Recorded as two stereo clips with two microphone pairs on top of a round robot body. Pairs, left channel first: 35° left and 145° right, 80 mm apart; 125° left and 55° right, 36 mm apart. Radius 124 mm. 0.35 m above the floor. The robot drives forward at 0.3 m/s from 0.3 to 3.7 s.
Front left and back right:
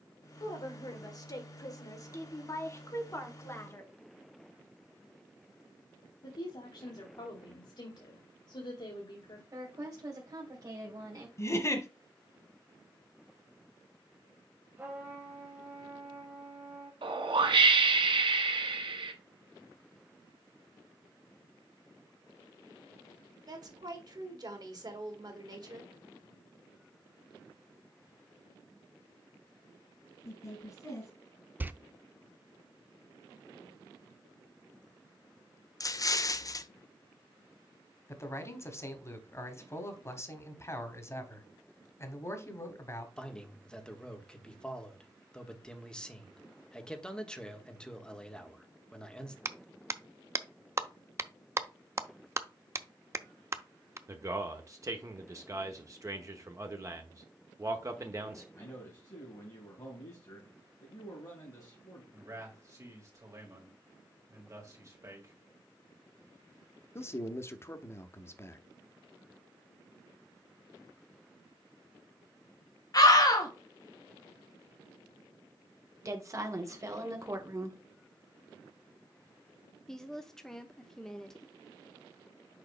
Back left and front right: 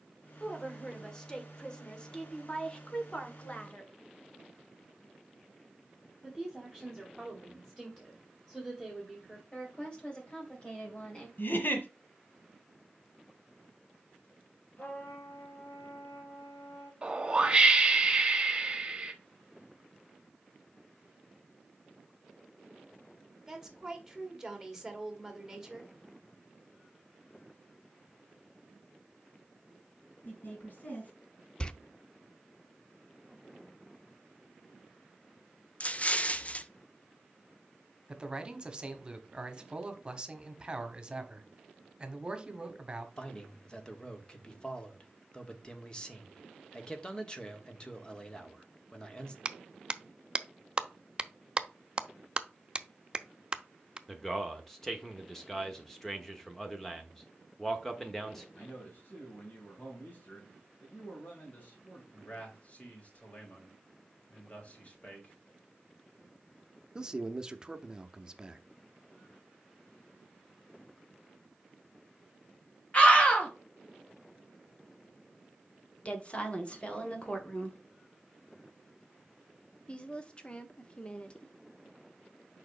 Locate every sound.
0.4 s a woman speaking: 55° left, 2.5 m; by 3.9 s 85° left, 2 m
6.2 s a woman speaking: 50° left, 2.5 m
9.5 s a woman speaking: straight behind, 2 m
11.4 s a giggle: 90° left, 1.2 m
14.8 s a trumpet: 155° left, 2.5 m
17.0 s a whoosh: 125° right, 0.9 m
23.5 s a woman speaking: 135° right, 2.5 m
30.2 s a woman speaking: 85° left, 5.5 m
31.6 s a door slam: 170° left, 0.7 m
35.8 s an explosion: 80° left, 0.7 m
38.1 s a man speaking: straight ahead, 1.6 m
43.2 s a man speaking: 110° left, 1.5 m
49.5 s a clap: 115° right, 0.8 m
54.1 s a man speaking: 160° right, 1.2 m
58.6 s a man speaking: 85° left, 3 m
62.1 s a man speaking: 170° left, 3.5 m
67.0 s a man speaking: 5° left, 1.0 m
72.9 s a scream: 70° left, 3 m
76.0 s a woman speaking: 175° left, 1.9 m
79.9 s a woman speaking: 120° left, 1.0 m